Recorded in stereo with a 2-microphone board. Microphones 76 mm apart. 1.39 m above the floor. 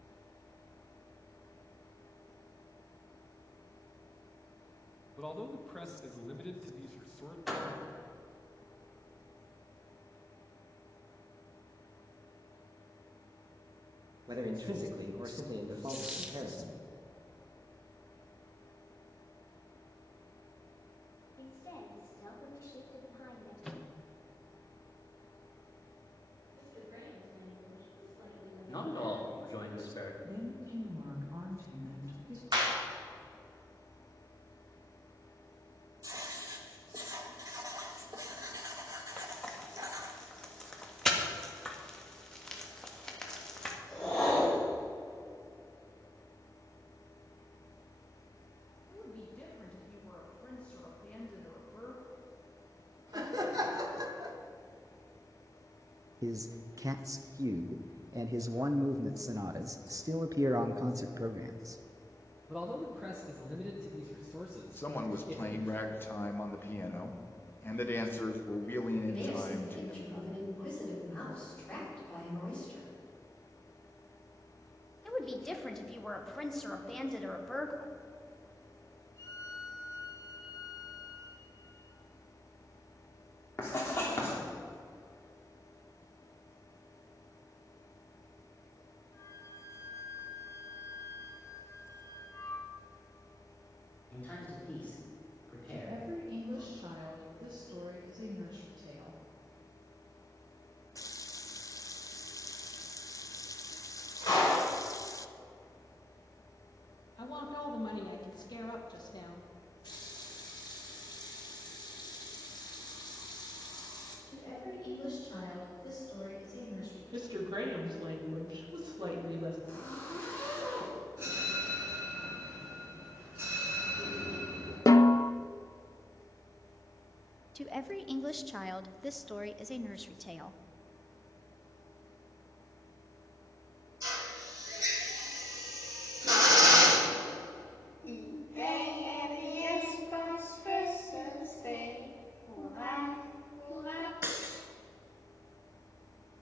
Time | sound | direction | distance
5.2 | a man speaking | 5° left (ahead or behind) | 1.6 m
7.5 | a door slam | centre (ahead or behind) | 2.5 m
14.3 | a man speaking | 65° right (ahead or behind) | 1.6 m
15.9 | a dropped coin | 15° right (ahead or behind) | 0.9 m
21.4 | a woman speaking | 40° left (ahead or behind) | 2.5 m
23.6 | a microwave | 5° left (ahead or behind) | 1.0 m
26.6 | a woman speaking | 50° right (ahead or behind) | 6 m
28.7 | a man speaking | 60° left (ahead or behind) | 2 m
30.2 | a woman speaking | 45° right (ahead or behind) | 2 m
32.5 | a clap | 85° right | 3 m
36.0 | writing | 50° right (ahead or behind) | 1.5 m
39.2 | frying | 10° left (ahead or behind) | 1.7 m
43.9 | a whoosh | 5° left (ahead or behind) | 5 m
48.9 | a woman speaking | 15° left (ahead or behind) | 1.6 m
53.1 | laughter | 55° right (ahead or behind) | 1.6 m
56.2 | a man speaking | 50° right (ahead or behind) | 0.7 m
62.5 | a man speaking | 5° right (ahead or behind) | 1.4 m
64.8 | a man speaking | 30° left (ahead or behind) | 1.3 m
69.0 | a woman speaking | 15° left (ahead or behind) | 5 m
75.0 | a woman speaking | 5° left (ahead or behind) | 1.3 m
79.2 | a violin | 40° left (ahead or behind) | 3 m
83.6 | writing | 35° left (ahead or behind) | 3 m
89.1 | a flute | 45° left (ahead or behind) | 1.8 m
94.1 | a man speaking | 20° left (ahead or behind) | 3 m
95.7 | a woman speaking | 75° right (ahead or behind) | 1.6 m
101.0 | a running tap | 50° left (ahead or behind) | 0.5 m
104.3 | a clap | 55° left (ahead or behind) | 6 m
107.2 | a woman speaking | 70° left (ahead or behind) | 2.0 m
109.8 | a running tap | 70° left (ahead or behind) | 3 m
114.3 | a woman speaking | 60° left (ahead or behind) | 6 m
117.1 | a woman speaking | 85° right | 2.5 m
119.7 | a zipper | 25° left (ahead or behind) | 3 m
121.2 | a bell | 30° right (ahead or behind) | 4 m
124.9 | a snare drum | 50° left (ahead or behind) | 0.5 m
127.5 | a woman speaking | centre (ahead or behind) | 0.6 m
134.0 | a drill | 55° right (ahead or behind) | 3 m
138.0 | singing | 30° left (ahead or behind) | 1.1 m
144.2 | breaking glass | 30° right (ahead or behind) | 1.5 m